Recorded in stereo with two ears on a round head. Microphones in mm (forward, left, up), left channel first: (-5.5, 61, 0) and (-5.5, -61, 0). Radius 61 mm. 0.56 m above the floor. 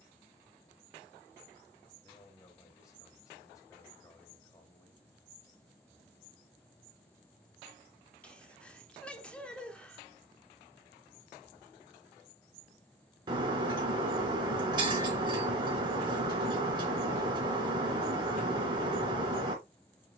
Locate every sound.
2.0 s a man speaking: 25° left (ahead or behind), 2.5 m
8.2 s a sneeze: 10° left (ahead or behind), 1.1 m
13.3 s breaking glass: 35° right (ahead or behind), 3.5 m